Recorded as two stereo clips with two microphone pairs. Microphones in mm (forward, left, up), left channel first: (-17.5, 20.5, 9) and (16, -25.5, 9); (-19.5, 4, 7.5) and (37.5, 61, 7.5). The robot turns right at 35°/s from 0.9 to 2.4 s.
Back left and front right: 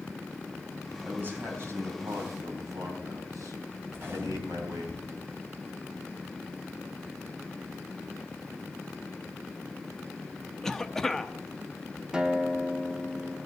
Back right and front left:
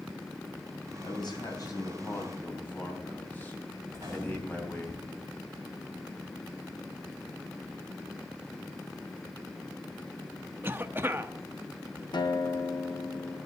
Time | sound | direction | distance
1.0 | a man speaking | 115° right | 3.5 m
3.9 | a gunshot | 5° right | 5.5 m
10.6 | a cough | 55° left | 0.8 m
12.1 | a guitar | 125° right | 0.8 m